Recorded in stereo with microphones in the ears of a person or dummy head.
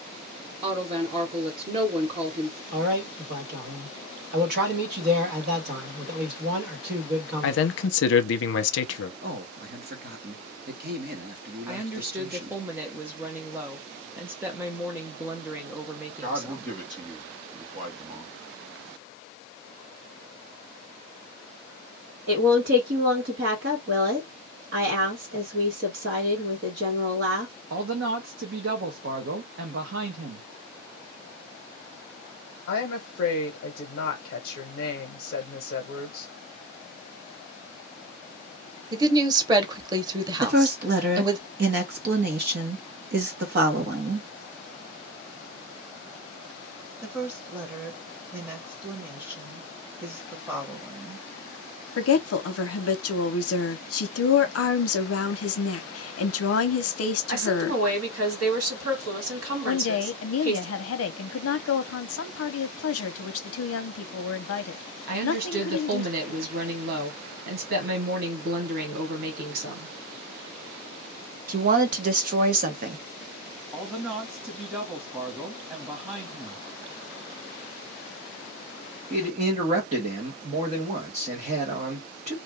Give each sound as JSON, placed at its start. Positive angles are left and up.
{"t": 0.6, "sound": "a woman speaking", "side_deg": -30, "distance_m": 0.8}
{"t": 2.7, "sound": "a man speaking", "side_deg": -65, "distance_m": 1.5}
{"t": 7.4, "sound": "a man speaking", "side_deg": 65, "distance_m": 0.6}
{"t": 9.2, "sound": "a man speaking", "side_deg": -50, "distance_m": 0.9}
{"t": 11.7, "sound": "a woman speaking", "side_deg": -15, "distance_m": 0.6}
{"t": 16.2, "sound": "a man speaking", "side_deg": -45, "distance_m": 1.2}
{"t": 22.3, "sound": "a woman speaking", "side_deg": -60, "distance_m": 1.3}
{"t": 27.7, "sound": "a man speaking", "side_deg": -70, "distance_m": 0.7}
{"t": 32.7, "sound": "a woman speaking", "side_deg": 55, "distance_m": 0.8}
{"t": 38.9, "sound": "a woman speaking", "side_deg": -20, "distance_m": 0.8}
{"t": 40.4, "sound": "a woman speaking", "side_deg": -60, "distance_m": 1.1}
{"t": 47.0, "sound": "a woman speaking", "side_deg": -15, "distance_m": 1.2}
{"t": 52.0, "sound": "a woman speaking", "side_deg": 70, "distance_m": 0.7}
{"t": 57.3, "sound": "a woman speaking", "side_deg": -85, "distance_m": 1.7}
{"t": 59.6, "sound": "a woman speaking", "side_deg": 75, "distance_m": 0.6}
{"t": 65.1, "sound": "a woman speaking", "side_deg": -55, "distance_m": 1.2}
{"t": 71.5, "sound": "a woman speaking", "side_deg": -55, "distance_m": 0.6}
{"t": 73.7, "sound": "a man speaking", "side_deg": -15, "distance_m": 1.3}
{"t": 79.1, "sound": "a man speaking", "side_deg": -40, "distance_m": 1.1}